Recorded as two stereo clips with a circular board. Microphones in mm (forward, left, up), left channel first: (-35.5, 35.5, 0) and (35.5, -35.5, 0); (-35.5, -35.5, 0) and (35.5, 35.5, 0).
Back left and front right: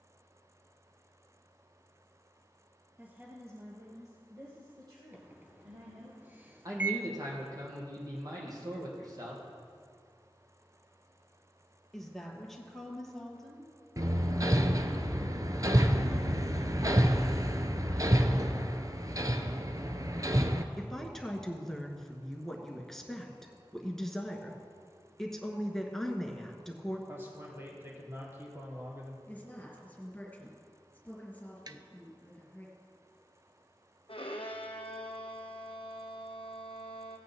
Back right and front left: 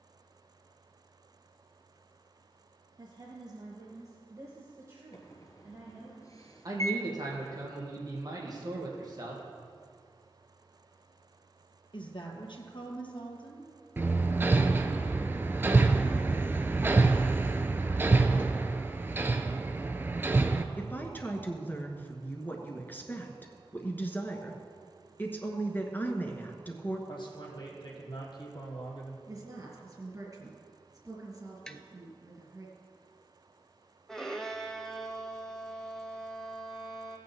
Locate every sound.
3.0 s a woman speaking: 25° left, 2 m; by 6.1 s 20° right, 4.5 m
5.1 s a microwave: 105° right, 1.4 m
6.7 s a man speaking: straight ahead, 3.5 m
11.9 s a woman speaking: 140° right, 2 m
14.0 s hammering: 15° right, 0.7 m
20.8 s a woman speaking: 145° right, 1.2 m
27.1 s a man speaking: 105° right, 3 m
29.3 s a woman speaking: 70° left, 2.5 m
31.7 s tapping: 55° right, 0.6 m
34.1 s a violin: 140° left, 1.1 m